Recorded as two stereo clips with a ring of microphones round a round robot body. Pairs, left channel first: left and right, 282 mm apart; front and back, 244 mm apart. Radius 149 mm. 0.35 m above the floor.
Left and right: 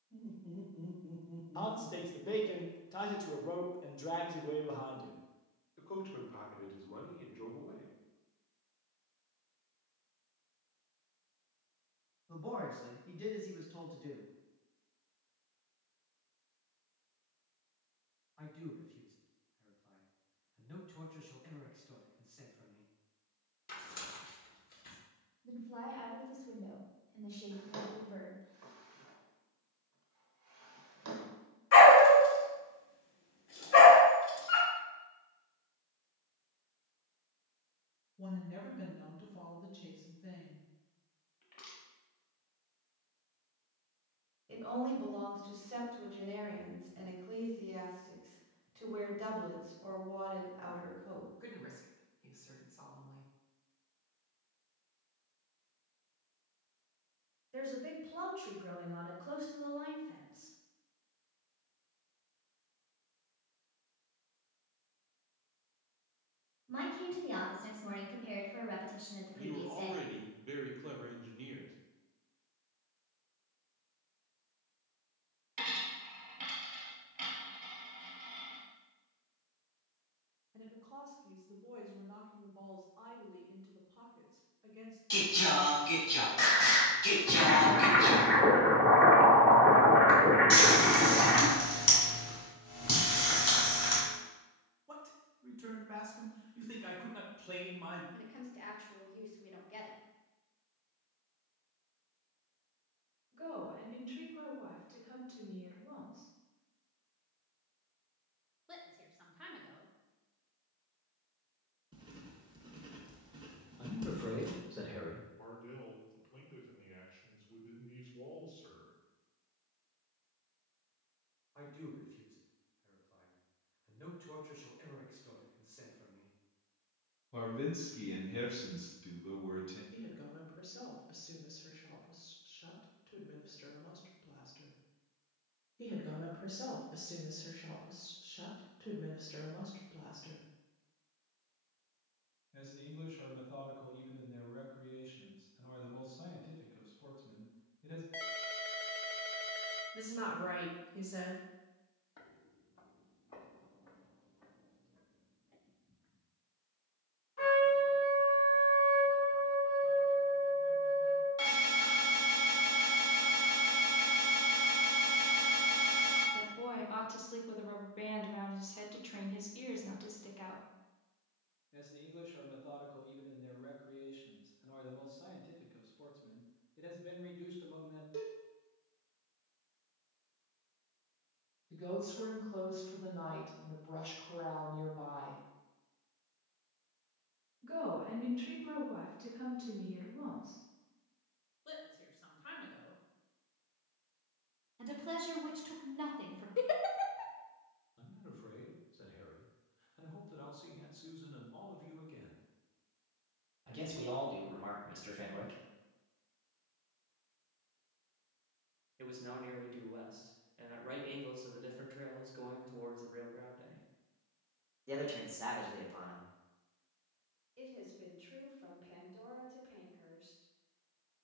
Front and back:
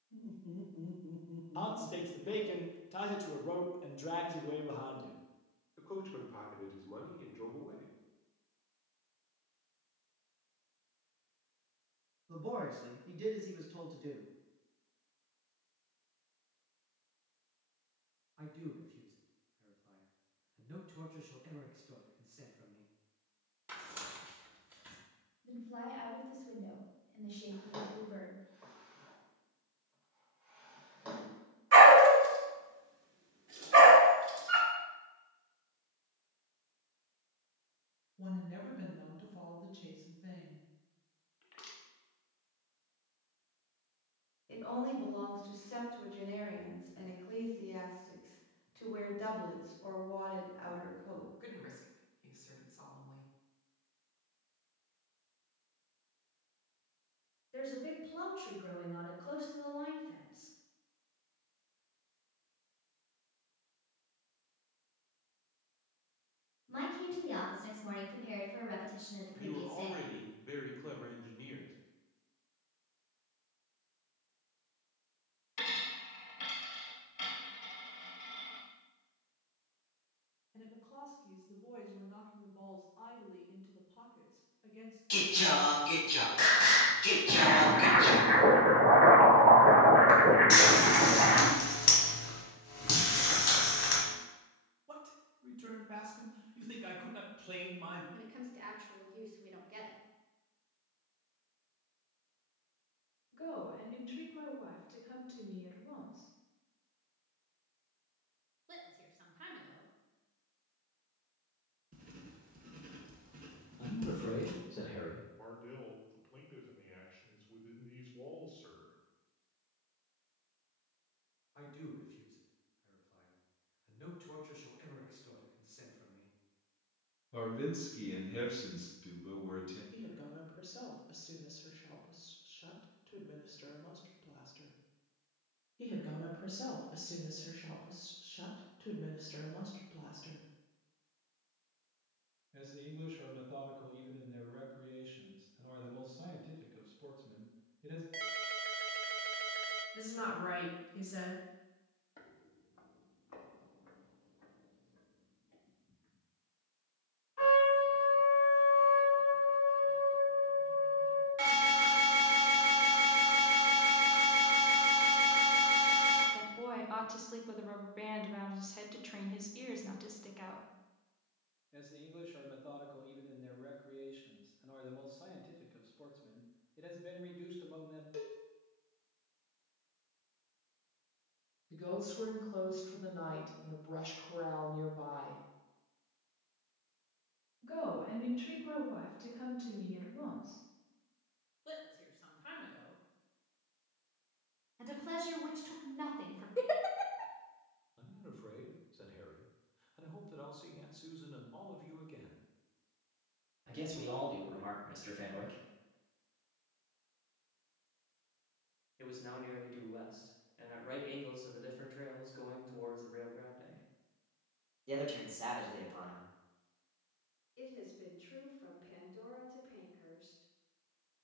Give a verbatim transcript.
Hans takes the bacon, ties it to a rope, and drags away behind him. The coachman pocketed his money and drove away. Laboriously, he did as he was told to do. "I do refuse it," I replied, "and no torture shall ever extort consent from me." Then fly out of this window, in the shape of an ugly bird. One had never been known to follow the chase in vain. It only belongs to septuagenarians and ecclesiastics to wear doublets or wadded outer coat. Couldn't risk it, he asserted solemnly. There's a big plum tree growing on it close to the line fence. Mine came to the office next morning prepared for a repetition of the previous day. You were already very clever engineers. And at McCloskey's, the boys were knocking the balls idly into the pockets against... Get y'all, get y'all, get y'all, get y'all. What? Returned Bascom. You think I could not plane my... When it comes to actual use, we don't get it. Go and entreat my wife to come to me at once. Split was here some time ago. I'm not afraid, said Harry. Bardell, the plaintiff in the action, is within these walls, sir. I do refuse it, I replied, and no torture shall ever extort consent from me. Barvinsky and Herzenstube were attending. He had gone up herself as soon as her shop was shut to administer a mustard plaster. He had gone up herself as soon as her shop was shut to administer a mustard plaster. As the English are methodical even in their recreations, and are the most scientific of sportsmen, it has... This is not right, he said. That boy ought to sleep with a rubber band around his head to train his ears not to stick out. As the English are methodical even in their recreations, and are the most scientific of sportsmen, it has been reduced among them... The goats were enclosed for the night in a brush corral nearby. Go and entreat my wife to come to me at once. Split was here some time ago. And a pleasure which took nothing from... I'm not afraid, said Harry, and I hope that I'll see Aunt Susan and all of you again. I guess we all do, remarked Mister Fenwick. It was now nearly due west, and at right angles to the different trails going towards the Rio Grande. The other turned savagely upon him. It has been true from Pandora to Pankhurst.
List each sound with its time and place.
0.1 s laughter: 25° right, 1.8 m; by 2.5 s 30° left, 1.9 m
1.6 s a man speaking: 30° left, 0.9 m
5.8 s a man speaking: 70° left, 1.3 m
12.3 s a man speaking: 170° left, 1.3 m
18.4 s a man speaking: 175° left, 1.3 m
23.7 s tearing paper: 105° left, 1.2 m
25.4 s a woman speaking: 15° left, 1.6 m
27.5 s a drawer: 95° right, 1.0 m
31.7 s a dog barking: 140° left, 0.8 m
38.2 s a woman speaking: 35° left, 1.8 m
41.4 s crushing: 30° left, 1.0 m
44.5 s a woman speaking: 30° right, 1.9 m
51.4 s a woman speaking: 15° left, 1.9 m
57.5 s a woman speaking: 40° right, 1.5 m
66.7 s a woman speaking: 5° left, 1.9 m
69.3 s a man speaking: 60° right, 0.8 m
75.6 s a dropped coin: 30° right, 1.7 m
80.5 s a woman speaking: 25° right, 0.9 m
85.1 s singing: 15° left, 1.6 m
87.3 s boiling: 175° left, 1.4 m
90.5 s frying: 20° left, 1.6 m
94.9 s a man speaking: 155° right, 1.2 m
98.1 s a woman speaking: 140° left, 1.0 m
103.3 s a woman speaking: 30° right, 1.8 m
108.7 s a woman speaking: 175° right, 1.1 m
111.9 s writing: 155° right, 0.8 m
113.8 s a man speaking: 5° right, 1.0 m
115.4 s a man speaking: 80° left, 1.4 m
121.5 s a man speaking: 10° left, 1.7 m
127.3 s a man speaking: 20° left, 2 m
129.9 s a woman speaking: 55° left, 1.2 m
135.8 s a woman speaking: 30° left, 1.1 m
142.5 s a man speaking: 135° left, 1.6 m
148.1 s a ringtone: 170° left, 0.5 m
149.9 s a woman speaking: 10° left, 1.6 m
152.2 s footsteps: 55° left, 0.8 m; by 156.2 s 10° right, 2.5 m
157.4 s a trumpet: 20° left, 2 m
161.4 s an alarm: 155° right, 1.8 m
166.3 s a woman speaking: 85° left, 0.8 m
171.7 s a man speaking: 80° left, 1.0 m
178.1 s a cowbell: 15° left, 1.1 m
181.7 s a woman speaking: 25° left, 2 m
187.6 s a woman speaking: 45° right, 1.7 m
191.7 s a woman speaking: 35° left, 1.7 m
194.8 s a woman speaking: 120° right, 1.0 m
196.6 s a giggle: 80° left, 0.7 m
198.0 s a man speaking: 85° left, 1.2 m
203.7 s a man speaking: 150° right, 1.8 m
209.0 s a man speaking: 40° right, 1.2 m
214.9 s a man speaking: 160° right, 1.1 m
217.6 s a woman speaking: 25° right, 1.8 m